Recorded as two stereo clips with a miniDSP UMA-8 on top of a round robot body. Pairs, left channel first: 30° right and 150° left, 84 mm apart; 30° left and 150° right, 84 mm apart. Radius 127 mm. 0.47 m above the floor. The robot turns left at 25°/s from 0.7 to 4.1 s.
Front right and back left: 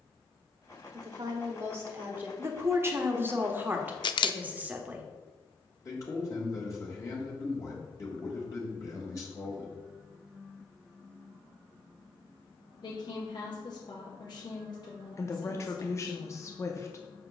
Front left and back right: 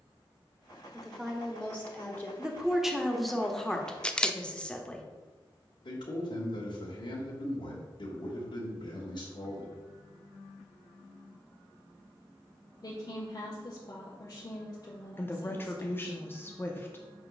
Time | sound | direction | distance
0.9 | a woman speaking | 120° left | 1.6 m
2.4 | a woman speaking | 140° left | 1.2 m
4.0 | a camera shutter | 45° right | 0.5 m
5.8 | a man speaking | 20° left | 1.6 m
12.8 | a woman speaking | 10° right | 1.6 m
15.2 | a woman speaking | 15° right | 0.9 m